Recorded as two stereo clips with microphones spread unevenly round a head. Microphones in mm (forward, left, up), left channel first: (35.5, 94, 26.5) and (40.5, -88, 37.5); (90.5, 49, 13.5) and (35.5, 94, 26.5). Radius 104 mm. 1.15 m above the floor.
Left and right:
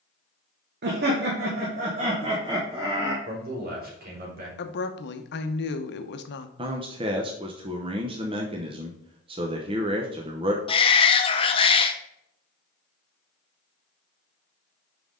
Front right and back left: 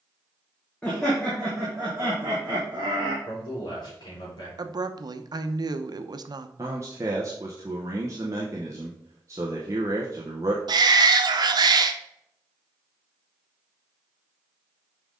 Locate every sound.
0.8 s laughter: 110° right, 1.1 m; by 3.1 s 160° right, 1.7 m
3.2 s a man speaking: 50° right, 3.5 m
4.6 s a woman speaking: 115° left, 0.8 m
6.6 s a man speaking: 155° right, 0.7 m
10.7 s a shout: 145° left, 0.8 m